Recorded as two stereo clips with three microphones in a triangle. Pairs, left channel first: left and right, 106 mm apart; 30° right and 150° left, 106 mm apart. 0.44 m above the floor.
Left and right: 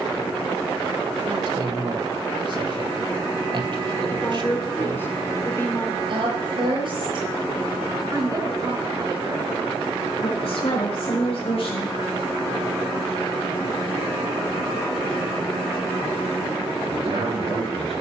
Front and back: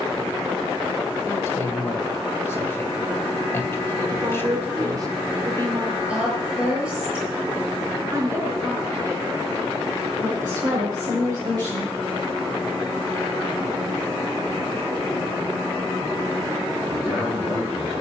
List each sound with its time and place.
1.3 s a man speaking: 90° right, 1.9 m
4.1 s a woman speaking: 145° left, 1.5 m
6.1 s a woman speaking: 130° right, 7 m
8.1 s a woman speaking: 145° right, 4.5 m
10.2 s a woman speaking: 105° left, 3 m
16.9 s a man speaking: 130° right, 6.5 m